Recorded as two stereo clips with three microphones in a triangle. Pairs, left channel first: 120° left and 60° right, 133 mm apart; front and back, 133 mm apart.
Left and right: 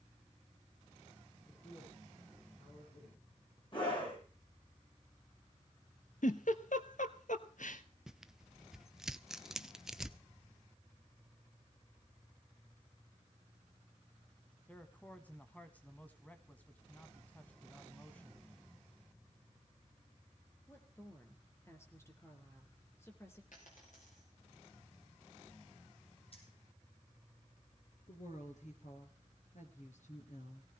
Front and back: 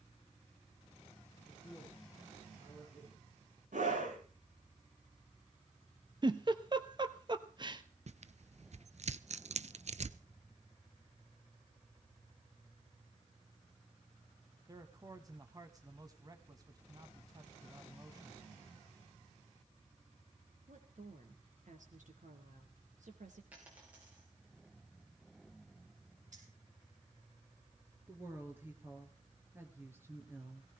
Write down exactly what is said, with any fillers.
There are chords in the hearts of the most reckless which cannot be touched without emotion. What thorn? Asked Mister Carlyle, suppressing the world, he thought, had used him ill.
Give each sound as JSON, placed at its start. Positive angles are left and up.
{"t": 1.5, "sound": "a man speaking", "azimuth_deg": 110, "distance_m": 8.0}
{"t": 3.7, "sound": "a scream", "azimuth_deg": 170, "distance_m": 9.0}
{"t": 6.2, "sound": "a giggle", "azimuth_deg": 130, "distance_m": 1.0}
{"t": 8.1, "sound": "tearing paper", "azimuth_deg": -145, "distance_m": 0.6}
{"t": 14.7, "sound": "a man speaking", "azimuth_deg": -175, "distance_m": 1.1}
{"t": 20.7, "sound": "a woman speaking", "azimuth_deg": -170, "distance_m": 3.0}
{"t": 23.5, "sound": "a dropped coin", "azimuth_deg": 100, "distance_m": 6.5}
{"t": 26.3, "sound": "keys jangling", "azimuth_deg": 160, "distance_m": 5.5}
{"t": 28.1, "sound": "a woman speaking", "azimuth_deg": 110, "distance_m": 3.0}